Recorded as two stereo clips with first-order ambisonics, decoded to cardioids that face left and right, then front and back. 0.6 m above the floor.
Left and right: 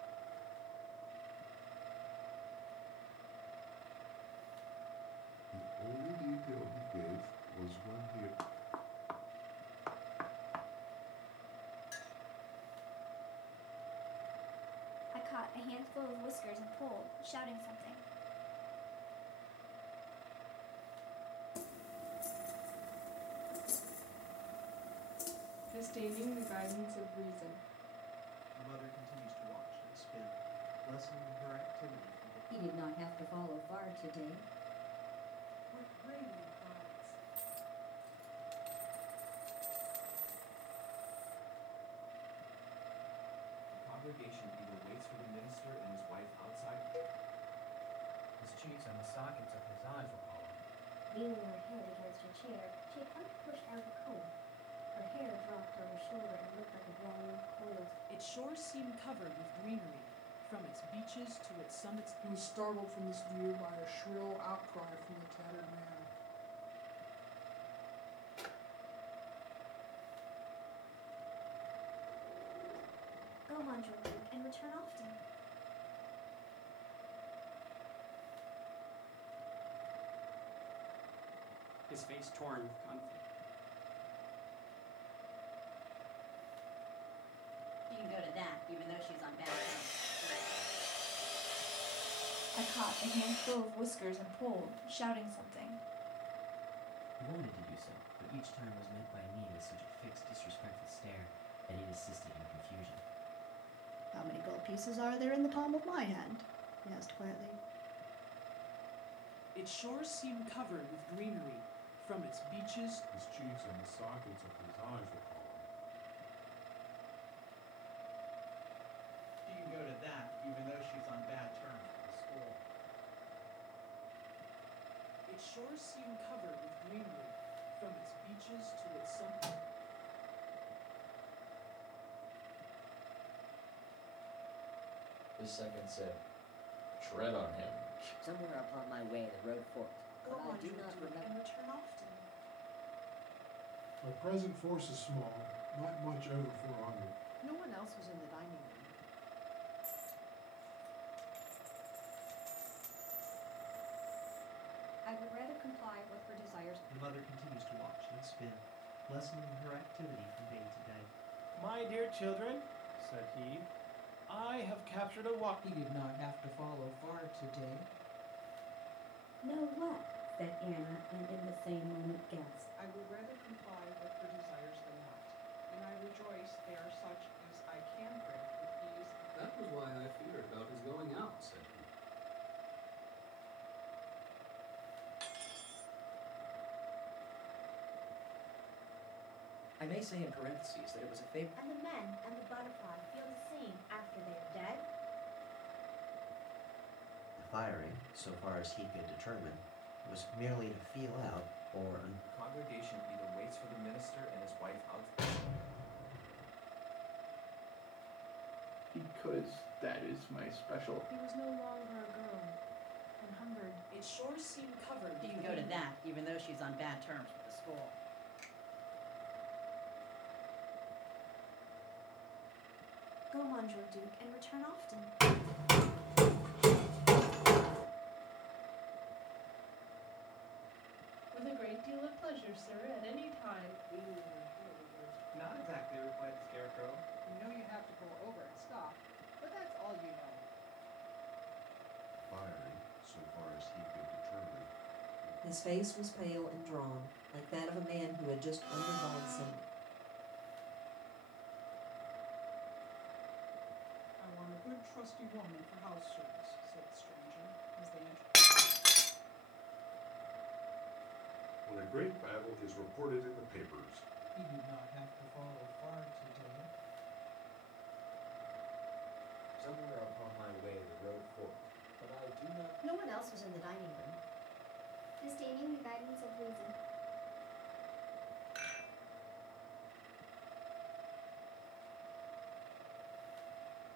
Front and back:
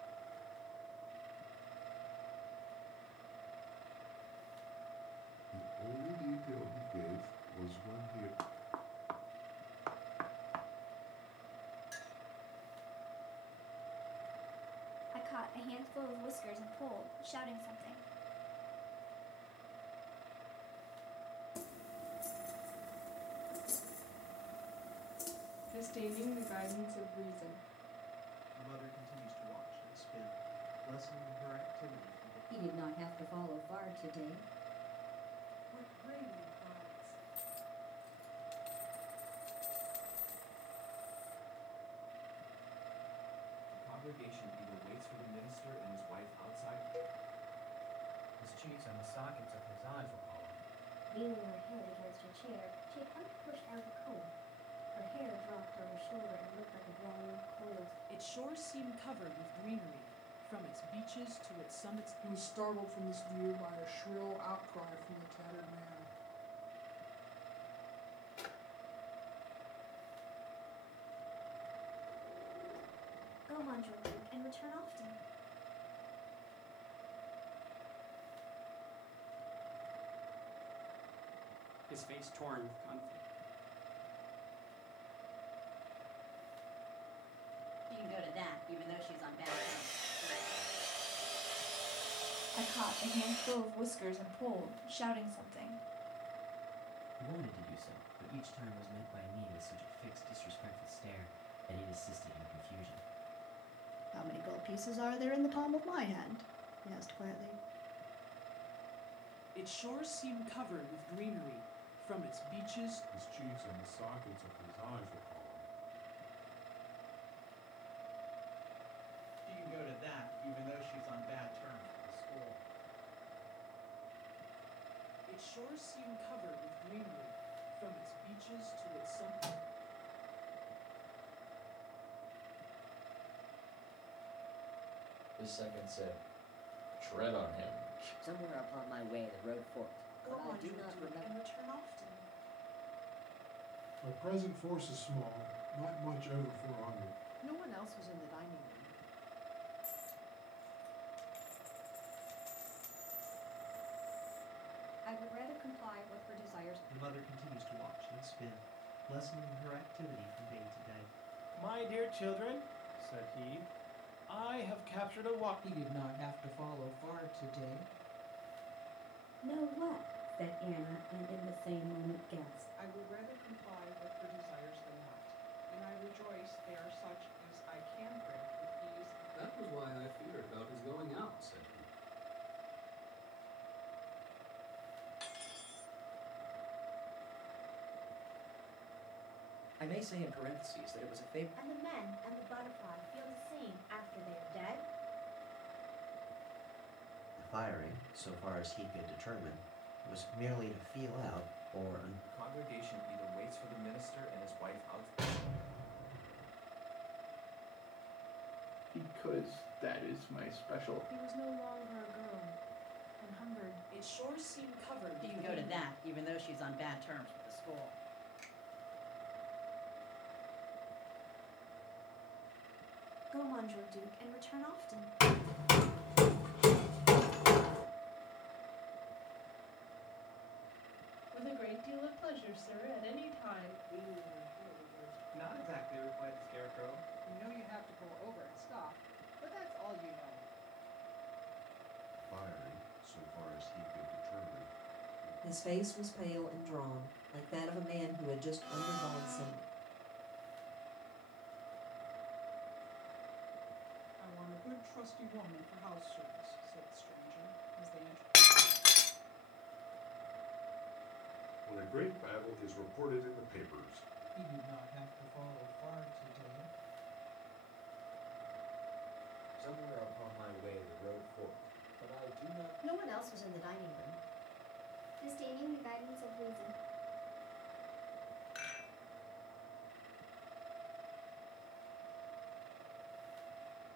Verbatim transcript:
The only detail he gave was one here. I caught a handful of whiskers and pulled, shouting something. Sustaining the guidance of reason. The mother continues to watch and spin, lessening her activity. He did not have to follow far today. What radiant eyes. The congregation either waits for the minister and his wife outside. His cheeks and the sockets of his eyes were hollow. Leaning her head against her chair, she had unpushed out a comb. Her hair dropped on her shoulder and looked like a long, coiled. It sure seemed covered with greenery, from its beaches to its summits. He was startled from this view by a shrill outcry from the tattered man. Go, Monsieur Luke, and return often. His face torn with conflict. You can go to that, even though she's on bad terms. I caught a handful of whiskers and pulled, shouting something. He wanted to do so, but each time was met by me with such a fixed, disrespectful stare that it assisted in confusion. How many gold pieces are there in the palm of my hand? He asked quietly. It sure seemed covered with greenery, from its beaches. His cheeks and the sockets of his eyes were hollow. You can go to that, even though she's on bad terms with the school. It sure seemed covered with greenery, from its beaches to its summit. The second said, tread on him. Somewhere upon my way the road forked, but I do not remember. And return often. Our present force is small, not much over four hundred. No one else was in the dining room. I would rather comply with her desires. The mother continues to watch and spin, lessening her activity from day to day. My dear children, said he, I have captured a walk. He did not have to follow far today. No what? said Anna, and in the same moment gasped. I would rather comply with her desires than not, and I rejoice they are such as I can grant with ease. That was why I feared about his going out, said he. I may say in parentheses that it was a favor. And the men and the butterfly feel the same after they are dead? The firing, so far as he could determine, was merely to feel out, or... The congregation either waits for the minister and his wife out... Because that is my special... He was no longer a girl, and hungered. It sure seemed covered... You can go to that, even though she's on bad terms with the school. Go, Monsieur Duke, and return often. With a great deal of pleasure, sir, at any time. Not exactly, replied the Scarecrow. You know you have to go over and stop, but that's all you know. Firing, so far as he could determine. His face was pale and drawn, like that of a man who had just undergone some... I want a good, trusty woman for house service, said the stranger, as they entered. When a great battle is reported in the papers. He did not have to follow far today. Somewhere upon my way the road forked, but I do not... No one else was in the dining room. Disdaining the guidance of reason.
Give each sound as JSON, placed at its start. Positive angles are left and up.
{"t": 5.5, "sound": "a man speaking", "azimuth_deg": 80, "distance_m": 0.9}
{"t": 8.4, "sound": "knocking", "azimuth_deg": 175, "distance_m": 0.5}
{"t": 11.9, "sound": "a clink", "azimuth_deg": 95, "distance_m": 1.3}
{"t": 15.1, "sound": "a woman speaking", "azimuth_deg": 90, "distance_m": 0.8}
{"t": 21.6, "sound": "keys jangling", "azimuth_deg": 65, "distance_m": 0.5}
{"t": 25.7, "sound": "a woman speaking", "azimuth_deg": -35, "distance_m": 0.9}
{"t": 28.6, "sound": "a man speaking", "azimuth_deg": -65, "distance_m": 1.3}
{"t": 32.5, "sound": "a woman speaking", "azimuth_deg": 135, "distance_m": 0.9}
{"t": 35.7, "sound": "a woman speaking", "azimuth_deg": 180, "distance_m": 2.0}
{"t": 37.4, "sound": "a dropped coin", "azimuth_deg": -40, "distance_m": 1.1}
{"t": 43.7, "sound": "a man speaking", "azimuth_deg": 105, "distance_m": 1.5}
{"t": 46.9, "sound": "a cowbell", "azimuth_deg": 105, "distance_m": 0.7}
{"t": 48.4, "sound": "a man speaking", "azimuth_deg": 160, "distance_m": 2.0}
{"t": 51.1, "sound": "a woman speaking", "azimuth_deg": 125, "distance_m": 2.5}
{"t": 58.1, "sound": "a woman speaking", "azimuth_deg": 85, "distance_m": 0.5}
{"t": 62.2, "sound": "a man speaking", "azimuth_deg": -160, "distance_m": 1.5}
{"t": 68.4, "sound": "a drawer", "azimuth_deg": -10, "distance_m": 1.2}
{"t": 73.5, "sound": "a woman speaking", "azimuth_deg": 45, "distance_m": 1.0}
{"t": 81.9, "sound": "a man speaking", "azimuth_deg": -160, "distance_m": 0.8}
{"t": 87.9, "sound": "a woman speaking", "azimuth_deg": 150, "distance_m": 1.6}
{"t": 89.5, "sound": "sawing", "azimuth_deg": 135, "distance_m": 1.8}
{"t": 92.5, "sound": "a woman speaking", "azimuth_deg": 115, "distance_m": 1.0}
{"t": 97.2, "sound": "a man speaking", "azimuth_deg": 135, "distance_m": 2.0}
{"t": 104.1, "sound": "a woman speaking", "azimuth_deg": -40, "distance_m": 0.6}
{"t": 109.5, "sound": "a woman speaking", "azimuth_deg": 65, "distance_m": 0.8}
{"t": 113.1, "sound": "a man speaking", "azimuth_deg": 160, "distance_m": 0.8}
{"t": 119.5, "sound": "a woman speaking", "azimuth_deg": 165, "distance_m": 2.5}
{"t": 125.3, "sound": "a woman speaking", "azimuth_deg": -80, "distance_m": 1.6}
{"t": 129.4, "sound": "a microwave", "azimuth_deg": -115, "distance_m": 1.5}
{"t": 135.4, "sound": "a man speaking", "azimuth_deg": 175, "distance_m": 2.0}
{"t": 138.2, "sound": "a man speaking", "azimuth_deg": 65, "distance_m": 0.6}
{"t": 140.2, "sound": "a woman speaking", "azimuth_deg": 130, "distance_m": 1.9}
{"t": 144.0, "sound": "a man speaking", "azimuth_deg": -100, "distance_m": 1.3}
{"t": 147.4, "sound": "a woman speaking", "azimuth_deg": 30, "distance_m": 0.6}
{"t": 149.8, "sound": "a dropped coin", "azimuth_deg": -10, "distance_m": 1.6}
{"t": 155.1, "sound": "a woman speaking", "azimuth_deg": -115, "distance_m": 0.7}
{"t": 156.9, "sound": "a man speaking", "azimuth_deg": 155, "distance_m": 2.5}
{"t": 161.6, "sound": "a man speaking", "azimuth_deg": -40, "distance_m": 0.7}
{"t": 165.6, "sound": "a woman speaking", "azimuth_deg": 110, "distance_m": 1.5}
{"t": 169.4, "sound": "a woman speaking", "azimuth_deg": 180, "distance_m": 0.8}
{"t": 172.8, "sound": "a woman speaking", "azimuth_deg": -170, "distance_m": 1.6}
{"t": 179.3, "sound": "a man speaking", "azimuth_deg": -85, "distance_m": 1.7}
{"t": 185.2, "sound": "cutlery clinking", "azimuth_deg": -70, "distance_m": 1.0}
{"t": 189.8, "sound": "a man speaking", "azimuth_deg": 145, "distance_m": 0.8}
{"t": 191.6, "sound": "a woman speaking", "azimuth_deg": 140, "distance_m": 1.6}
{"t": 197.4, "sound": "a man speaking", "azimuth_deg": 115, "distance_m": 1.5}
{"t": 202.2, "sound": "a man speaking", "azimuth_deg": 180, "distance_m": 1.7}
{"t": 205.2, "sound": "an explosion", "azimuth_deg": 110, "distance_m": 1.2}
{"t": 208.9, "sound": "a man speaking", "azimuth_deg": 10, "distance_m": 0.8}
{"t": 211.1, "sound": "a woman speaking", "azimuth_deg": -105, "distance_m": 0.6}
{"t": 213.9, "sound": "a woman speaking", "azimuth_deg": 125, "distance_m": 1.8}
{"t": 215.2, "sound": "a woman speaking", "azimuth_deg": -40, "distance_m": 0.8}
{"t": 218.4, "sound": "a finger snap", "azimuth_deg": -120, "distance_m": 1.4}
{"t": 223.3, "sound": "a woman speaking", "azimuth_deg": 95, "distance_m": 1.0}
{"t": 225.2, "sound": "hammering", "azimuth_deg": -5, "distance_m": 1.6}
{"t": 231.3, "sound": "a woman speaking", "azimuth_deg": -15, "distance_m": 1.6}
{"t": 233.9, "sound": "a woman speaking", "azimuth_deg": -15, "distance_m": 1.3}
{"t": 235.3, "sound": "a man speaking", "azimuth_deg": 165, "distance_m": 1.5}
{"t": 237.3, "sound": "a woman speaking", "azimuth_deg": 95, "distance_m": 0.9}
{"t": 242.1, "sound": "a man speaking", "azimuth_deg": 165, "distance_m": 0.9}
{"t": 245.4, "sound": "a woman speaking", "azimuth_deg": -90, "distance_m": 1.3}
{"t": 248.6, "sound": "a blender", "azimuth_deg": -110, "distance_m": 0.6}
{"t": 254.2, "sound": "a woman speaking", "azimuth_deg": 160, "distance_m": 1.1}
{"t": 258.3, "sound": "breaking glass", "azimuth_deg": 10, "distance_m": 0.5}
{"t": 261.7, "sound": "a man speaking", "azimuth_deg": 5, "distance_m": 1.1}
{"t": 264.4, "sound": "a woman speaking", "azimuth_deg": -175, "distance_m": 2.0}
{"t": 269.6, "sound": "a man speaking", "azimuth_deg": 170, "distance_m": 2.0}
{"t": 272.8, "sound": "a woman speaking", "azimuth_deg": -15, "distance_m": 1.7}
{"t": 275.2, "sound": "a woman speaking", "azimuth_deg": -165, "distance_m": 1.4}
{"t": 278.6, "sound": "a rattle", "azimuth_deg": -55, "distance_m": 1.3}